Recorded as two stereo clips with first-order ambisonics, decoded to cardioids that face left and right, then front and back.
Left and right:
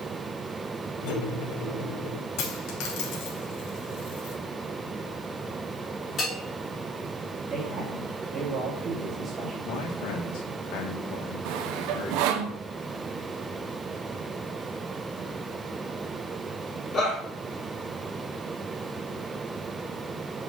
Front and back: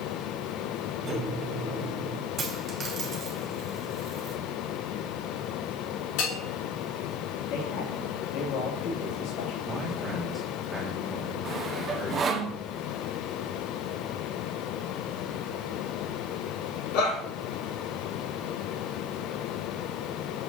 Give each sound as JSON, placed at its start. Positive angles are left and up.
{"t": 1.0, "sound": "cutlery clinking", "azimuth_deg": 115, "distance_m": 4.0}
{"t": 2.4, "sound": "a dropped coin", "azimuth_deg": 115, "distance_m": 3.5}
{"t": 6.2, "sound": "a bell", "azimuth_deg": 20, "distance_m": 5.0}
{"t": 7.5, "sound": "a man speaking", "azimuth_deg": -25, "distance_m": 3.0}
{"t": 9.6, "sound": "a man speaking", "azimuth_deg": 95, "distance_m": 3.5}
{"t": 11.4, "sound": "sawing", "azimuth_deg": -110, "distance_m": 1.5}
{"t": 16.9, "sound": "a shout", "azimuth_deg": 20, "distance_m": 6.5}